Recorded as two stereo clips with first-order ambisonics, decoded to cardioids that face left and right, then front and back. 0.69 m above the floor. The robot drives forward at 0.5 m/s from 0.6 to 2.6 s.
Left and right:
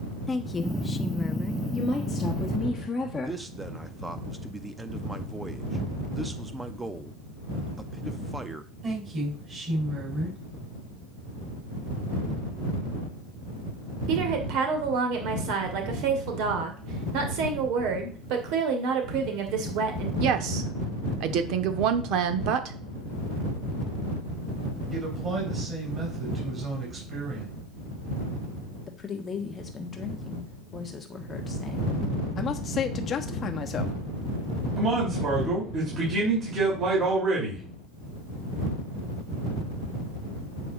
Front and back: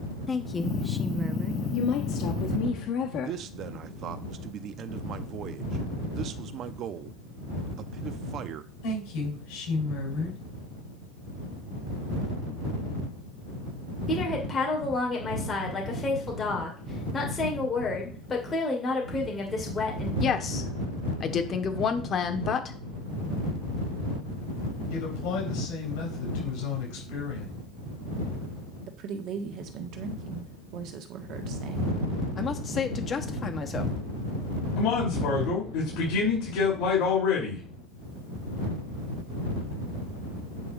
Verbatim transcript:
Thank you, she murmured. You might stop with me forever. This, then, I thought, was to be the end of my voyage. This was my goal. A pit of fire. Thank you, she murmured. Peter had paddled along at my side like a faithful dog, not saying a word, but clearly not approving of this wet and... Yes, I did think of one plan, but... He'd applied the same method to his own experience. The pretty lady has been drinking, voices were heard saying. I must say it to justify myself. Come on, Spargo. It's beginning to get light already.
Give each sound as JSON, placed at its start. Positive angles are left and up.
{"t": 0.3, "sound": "a woman speaking", "azimuth_deg": 40, "distance_m": 0.6}
{"t": 1.7, "sound": "a woman speaking", "azimuth_deg": 5, "distance_m": 1.6}
{"t": 3.2, "sound": "a man speaking", "azimuth_deg": -165, "distance_m": 0.7}
{"t": 8.8, "sound": "a woman speaking", "azimuth_deg": -25, "distance_m": 4.5}
{"t": 14.1, "sound": "a woman speaking", "azimuth_deg": -70, "distance_m": 2.5}
{"t": 20.2, "sound": "a woman speaking", "azimuth_deg": -60, "distance_m": 1.4}
{"t": 24.9, "sound": "a man speaking", "azimuth_deg": -25, "distance_m": 5.5}
{"t": 28.9, "sound": "a woman speaking", "azimuth_deg": 165, "distance_m": 1.6}
{"t": 32.4, "sound": "a man speaking", "azimuth_deg": 50, "distance_m": 1.1}
{"t": 34.8, "sound": "a man speaking", "azimuth_deg": -40, "distance_m": 5.0}